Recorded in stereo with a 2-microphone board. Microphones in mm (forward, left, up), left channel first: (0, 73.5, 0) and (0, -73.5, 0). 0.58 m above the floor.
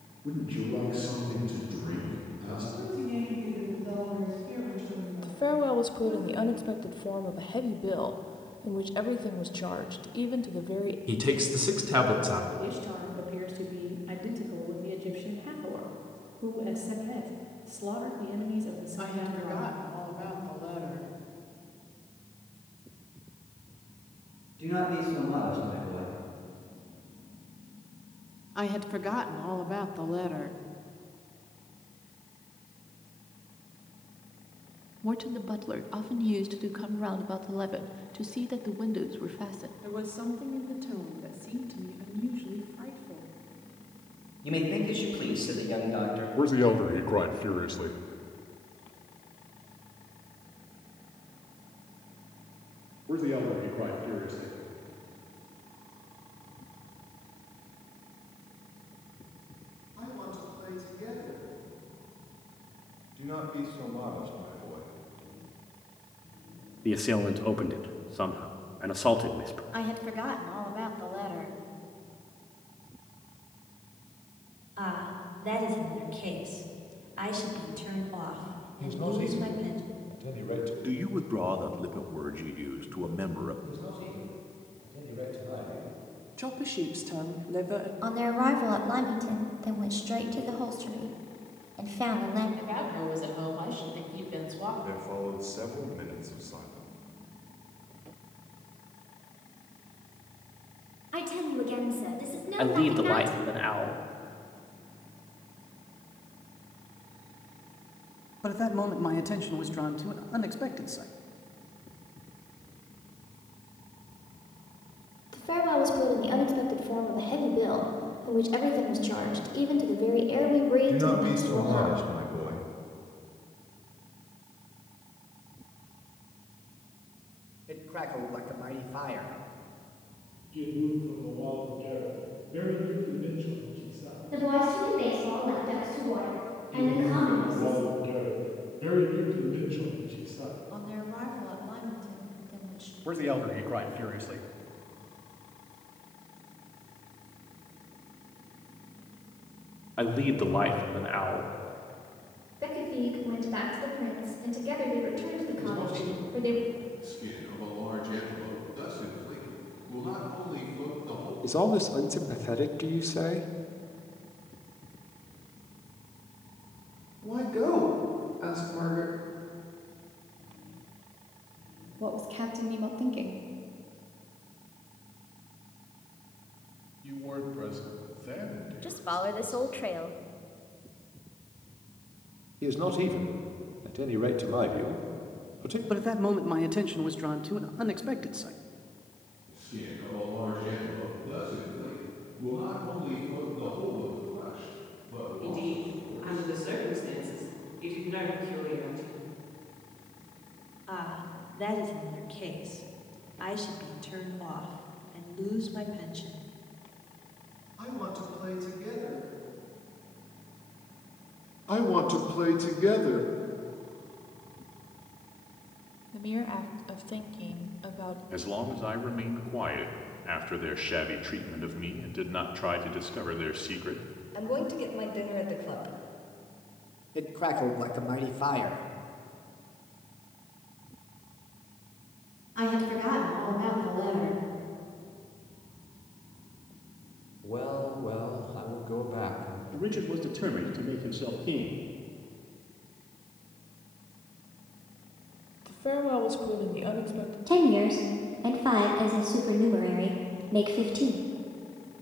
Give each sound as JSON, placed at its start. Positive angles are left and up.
{"t": 0.2, "sound": "a man speaking", "side_deg": -35, "distance_m": 5.0}
{"t": 2.7, "sound": "a woman speaking", "side_deg": -70, "distance_m": 3.0}
{"t": 5.2, "sound": "a woman speaking", "side_deg": 30, "distance_m": 0.7}
{"t": 11.1, "sound": "a man speaking", "side_deg": -30, "distance_m": 1.6}
{"t": 12.6, "sound": "a woman speaking", "side_deg": -50, "distance_m": 1.3}
{"t": 19.0, "sound": "a woman speaking", "side_deg": 5, "distance_m": 2.5}
{"t": 24.6, "sound": "a man speaking", "side_deg": -55, "distance_m": 5.5}
{"t": 28.6, "sound": "a woman speaking", "side_deg": 0, "distance_m": 0.6}
{"t": 35.0, "sound": "a woman speaking", "side_deg": -5, "distance_m": 0.7}
{"t": 39.8, "sound": "a woman speaking", "side_deg": -15, "distance_m": 1.5}
{"t": 44.4, "sound": "a man speaking", "side_deg": 35, "distance_m": 2.5}
{"t": 46.4, "sound": "a man speaking", "side_deg": 30, "distance_m": 0.7}
{"t": 53.1, "sound": "a man speaking", "side_deg": -40, "distance_m": 1.4}
{"t": 60.0, "sound": "a man speaking", "side_deg": -50, "distance_m": 5.5}
{"t": 63.2, "sound": "a man speaking", "side_deg": -40, "distance_m": 2.5}
{"t": 66.8, "sound": "a man speaking", "side_deg": 0, "distance_m": 0.6}
{"t": 69.7, "sound": "a woman speaking", "side_deg": -10, "distance_m": 1.2}
{"t": 74.8, "sound": "a woman speaking", "side_deg": -70, "distance_m": 2.5}
{"t": 78.8, "sound": "a man speaking", "side_deg": 45, "distance_m": 2.5}
{"t": 80.8, "sound": "a man speaking", "side_deg": -15, "distance_m": 0.7}
{"t": 83.6, "sound": "a man speaking", "side_deg": -45, "distance_m": 3.5}
{"t": 86.4, "sound": "a woman speaking", "side_deg": -15, "distance_m": 1.0}
{"t": 88.0, "sound": "a woman speaking", "side_deg": -20, "distance_m": 1.3}
{"t": 92.6, "sound": "a woman speaking", "side_deg": -65, "distance_m": 2.5}
{"t": 94.8, "sound": "a man speaking", "side_deg": -20, "distance_m": 1.6}
{"t": 101.1, "sound": "a woman speaking", "side_deg": -60, "distance_m": 1.7}
{"t": 102.6, "sound": "a man speaking", "side_deg": 0, "distance_m": 1.0}
{"t": 108.4, "sound": "a man speaking", "side_deg": 20, "distance_m": 0.7}
{"t": 115.3, "sound": "a woman speaking", "side_deg": 30, "distance_m": 2.0}
{"t": 120.9, "sound": "a man speaking", "side_deg": -40, "distance_m": 1.9}
{"t": 127.7, "sound": "a man speaking", "side_deg": -10, "distance_m": 1.8}
{"t": 130.5, "sound": "a man speaking", "side_deg": -60, "distance_m": 5.5}
{"t": 134.3, "sound": "a woman speaking", "side_deg": -75, "distance_m": 3.5}
{"t": 136.7, "sound": "a man speaking", "side_deg": -40, "distance_m": 4.0}
{"t": 140.7, "sound": "a woman speaking", "side_deg": 0, "distance_m": 3.0}
{"t": 143.1, "sound": "a man speaking", "side_deg": -15, "distance_m": 1.2}
{"t": 150.0, "sound": "a man speaking", "side_deg": 10, "distance_m": 1.3}
{"t": 152.6, "sound": "a woman speaking", "side_deg": -25, "distance_m": 2.5}
{"t": 155.6, "sound": "a man speaking", "side_deg": -70, "distance_m": 4.0}
{"t": 157.0, "sound": "a man speaking", "side_deg": -30, "distance_m": 3.5}
{"t": 161.4, "sound": "a man speaking", "side_deg": 20, "distance_m": 0.7}
{"t": 167.2, "sound": "a woman speaking", "side_deg": 0, "distance_m": 2.0}
{"t": 172.0, "sound": "a woman speaking", "side_deg": -45, "distance_m": 1.1}
{"t": 177.0, "sound": "a man speaking", "side_deg": 0, "distance_m": 3.0}
{"t": 178.8, "sound": "a woman speaking", "side_deg": 10, "distance_m": 0.7}
{"t": 182.6, "sound": "a man speaking", "side_deg": -50, "distance_m": 1.1}
{"t": 185.9, "sound": "a man speaking", "side_deg": -5, "distance_m": 0.6}
{"t": 189.5, "sound": "a man speaking", "side_deg": -50, "distance_m": 5.5}
{"t": 195.4, "sound": "a woman speaking", "side_deg": -80, "distance_m": 5.5}
{"t": 200.9, "sound": "a woman speaking", "side_deg": 5, "distance_m": 1.8}
{"t": 207.8, "sound": "a man speaking", "side_deg": -5, "distance_m": 5.5}
{"t": 211.7, "sound": "a man speaking", "side_deg": 15, "distance_m": 1.2}
{"t": 216.1, "sound": "a woman speaking", "side_deg": 35, "distance_m": 0.7}
{"t": 218.3, "sound": "a man speaking", "side_deg": -5, "distance_m": 1.1}
{"t": 224.3, "sound": "a woman speaking", "side_deg": 35, "distance_m": 2.0}
{"t": 227.2, "sound": "a man speaking", "side_deg": 35, "distance_m": 0.9}
{"t": 232.6, "sound": "a woman speaking", "side_deg": -65, "distance_m": 4.0}
{"t": 237.4, "sound": "a man speaking", "side_deg": 40, "distance_m": 1.4}
{"t": 239.7, "sound": "a man speaking", "side_deg": -25, "distance_m": 1.3}
{"t": 245.7, "sound": "a woman speaking", "side_deg": 35, "distance_m": 1.0}
{"t": 247.5, "sound": "a woman speaking", "side_deg": -30, "distance_m": 1.2}